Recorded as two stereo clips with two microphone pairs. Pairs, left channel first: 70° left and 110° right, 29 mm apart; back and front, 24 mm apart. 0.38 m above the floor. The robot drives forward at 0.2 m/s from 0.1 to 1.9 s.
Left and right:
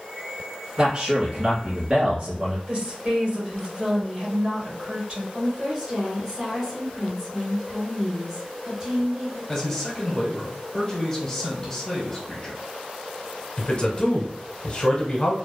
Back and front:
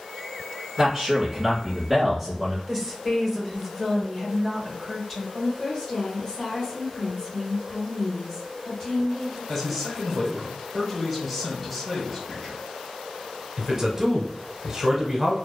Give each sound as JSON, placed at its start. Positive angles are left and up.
{"t": 0.8, "sound": "a man speaking", "azimuth_deg": -70, "distance_m": 1.5}
{"t": 2.7, "sound": "a woman speaking", "azimuth_deg": -115, "distance_m": 1.2}
{"t": 5.3, "sound": "a woman speaking", "azimuth_deg": -165, "distance_m": 1.1}
{"t": 9.5, "sound": "a man speaking", "azimuth_deg": 115, "distance_m": 1.0}
{"t": 13.6, "sound": "a man speaking", "azimuth_deg": 50, "distance_m": 0.9}